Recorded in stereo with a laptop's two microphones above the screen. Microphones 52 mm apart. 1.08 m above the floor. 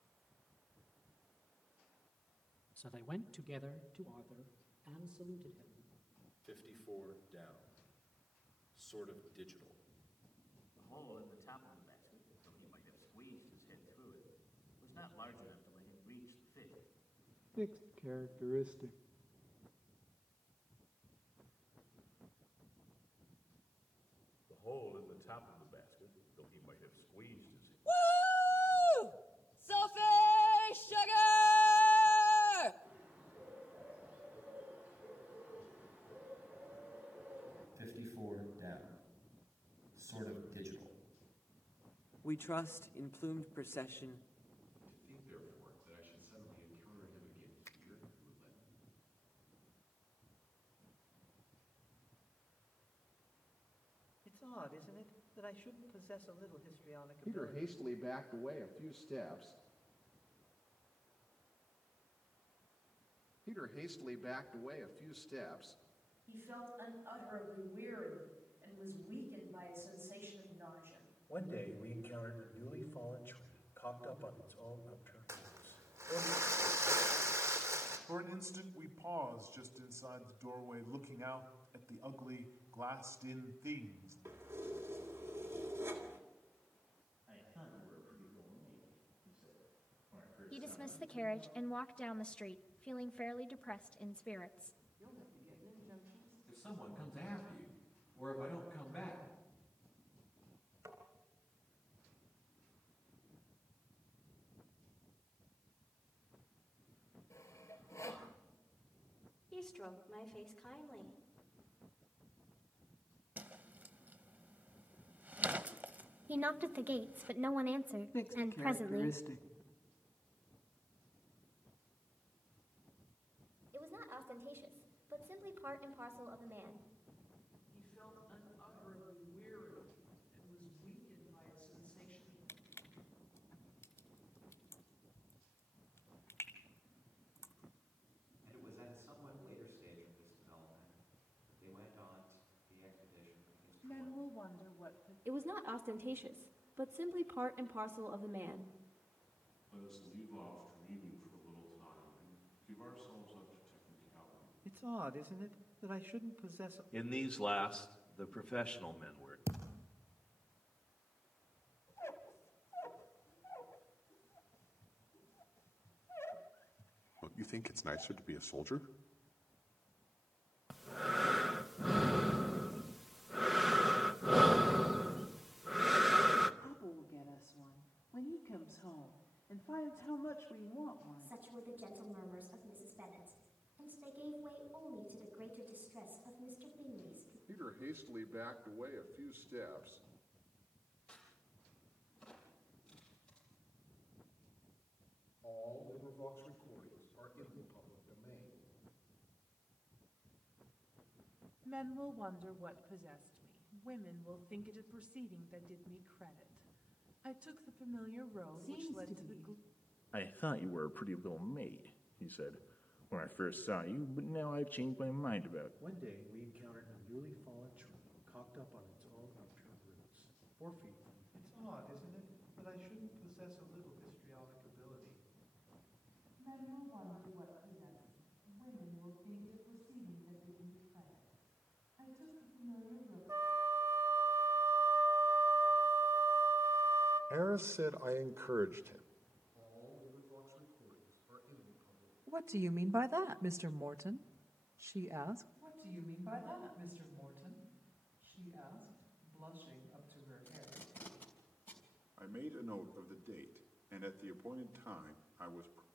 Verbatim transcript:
So they went together to Arthur and saluted him. fifty-four down. Sort of digital. The hole at the top of the basket, though he might have squeezed his head through it, was not large enough to let him reach the fish. Fixed characteristic. The hole in the top of the basket, though he might have squeezed his head. Woo! Sulfate sugar! fifty-four down. Sort of digital. We trust in plumed procession. I think, therefore, that I should suddenly encounter him again here, who would let me. It's odd, isn't it, that I shouldn't possess a little histrionic ability. Peter hastily backed away a few steps. Peter hastily backed away a few steps. He felt unutterably weary and was weakened by a sensation of nausea. One day we encountered a newly fallen tree, cocked up on its own upturned nose. For an instant we paused just inside the doorway, looking out at the ugly, glassed-in things. I thought you were a pretty old lady, he said. He dismissed the carriage and walked down the street, feeling fairly depressed in spirits. If someone comes after you, or if I don't come back. He stroked my face kindly. He knocked at the gates, but no one answered, Next and presently... It was not ostentatious, but simply part and parcel of a man. He felt unutterably weary and was weakened by a sensation. And it was at a somewhat later stage of this development they went on to the expedition. Men will wonder what... It was not ostentatious, but simply part and parcel of a man. Let us leave off dreaming for a little time and give ourselves up to technicality. It's odd, isn't it, that I shouldn't possess... A... In these last, the professional men were... Well, you think it's nicer to be a soldier? Papa will get us one when he comes home and finds how much we want one. Such were the gentle murmurs of Missus Bennet. Hence they gave way only to the greater distress of Mister Bingley's. Peter hastily backed away a few steps. All LibriVox recordings are in the public domain. Men will wonder what possessed me. Women will think it a proceeding that did me credit. I took the familiar road Seems which led to, to the... Gl- I thought you were a pretty little maid, he said, when I first saw you, but now I've changed my mind about it. One day we encountered a newly fallen tree, cocked up on its own upturned roots, four feet from it. It's odd, isn't it, that I shouldn't possess a little histrionic ability. Men will wonder what possessed me. Women will think it proceeding that did me credit. I took the familiar road. Harris said I encouraged him. What do you mean by that, Mister Morton? She asked. What do you mean by that, Mister Morton? She asked, blushing up to her hair. I made a note of the date, and at the appointed time I was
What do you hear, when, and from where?
2.8 s a man speaking: 30° left (ahead or behind), 0.5 m; by 5.8 s 30° right (ahead or behind), 2 m
6.4 s a man speaking: 5° left (ahead or behind), 2.5 m
10.8 s a man speaking: 90° left, 4.5 m
17.6 s a man speaking: 30° right (ahead or behind), 0.6 m
24.5 s a man speaking: 75° left (ahead or behind), 4 m
27.9 s a shout: 45° left (ahead or behind), 0.6 m
32.8 s a bird: 35° right (ahead or behind), 10 m
37.8 s a man speaking: 85° right, 7 m
42.2 s a man speaking: 55° left (ahead or behind), 0.8 m
44.9 s a man speaking: 40° right (ahead or behind), 10 m
47.6 s a finger snap: 85° left, 3.5 m
54.2 s a man speaking: 35° left (ahead or behind), 2 m
57.2 s a man speaking: 5° left (ahead or behind), 1.2 m
63.5 s a man speaking: 5° left (ahead or behind), 1.8 m
66.3 s a woman speaking: 55° right (ahead or behind), 8.5 m
71.3 s a man speaking: 50° left (ahead or behind), 5 m
75.3 s crumpling: 75° right (ahead or behind), 3.5 m
78.1 s a man speaking: 75° right (ahead or behind), 2.5 m
84.2 s keys jangling: 70° right (ahead or behind), 3 m
87.3 s a man speaking: 25° right (ahead or behind), 6.5 m
90.5 s a woman speaking: 20° left (ahead or behind), 0.9 m
95.0 s a woman speaking: 60° right (ahead or behind), 4 m
96.5 s a man speaking: 10° left (ahead or behind), 7.5 m
100.8 s tapping: 80° right, 3.5 m
107.3 s sawing: 80° left, 4 m
109.5 s a woman speaking: 15° left (ahead or behind), 3 m
113.4 s a whoosh: 35° right (ahead or behind), 0.9 m
116.3 s a woman speaking: 40° right (ahead or behind), 0.8 m
118.1 s a man speaking: 70° left (ahead or behind), 1.8 m
123.7 s a woman speaking: 60° right (ahead or behind), 3 m
127.7 s a woman speaking: 25° left (ahead or behind), 9.5 m
132.5 s crushing: 65° left (ahead or behind), 1.9 m
138.4 s a man speaking: 65° right (ahead or behind), 10 m
143.8 s a woman speaking: 65° left (ahead or behind), 1.7 m
145.2 s a woman speaking: 60° right (ahead or behind), 1.9 m
149.7 s a man speaking: 10° left (ahead or behind), 9 m
154.7 s a man speaking: 45° right (ahead or behind), 1.2 m
156.9 s a man speaking: 20° left (ahead or behind), 1.4 m
159.5 s a thud: 65° right (ahead or behind), 2.5 m
161.9 s a squeak: 70° left (ahead or behind), 2 m
167.2 s a man speaking: 55° left (ahead or behind), 0.7 m
170.7 s breathing: 5° right (ahead or behind), 0.7 m
176.6 s a woman speaking: 75° left (ahead or behind), 1.8 m
181.2 s a woman speaking: 40° right (ahead or behind), 7.5 m
187.5 s a man speaking: 65° right (ahead or behind), 2 m
191.1 s a crack: 20° left (ahead or behind), 7 m
195.4 s a man speaking: 60° left (ahead or behind), 4.5 m
201.7 s a woman speaking: 30° right (ahead or behind), 1.3 m
208.6 s a woman speaking: 10° left (ahead or behind), 1.1 m
210.1 s a man speaking: 35° left (ahead or behind), 0.5 m
215.8 s a man speaking: 30° right (ahead or behind), 1.8 m
221.3 s a man speaking: 15° right (ahead or behind), 7 m
226.4 s a woman speaking: 85° right, 7.5 m
233.3 s a flute: 70° right (ahead or behind), 1.5 m
237.3 s a man speaking: 60° right (ahead or behind), 1.0 m
239.5 s a man speaking: 85° right, 4.5 m
242.3 s a woman speaking: 65° right (ahead or behind), 0.7 m
245.6 s a woman speaking: 45° right (ahead or behind), 7 m
250.4 s tape being pulled: 40° left (ahead or behind), 3.5 m
252.2 s a man speaking: 60° right (ahead or behind), 1.7 m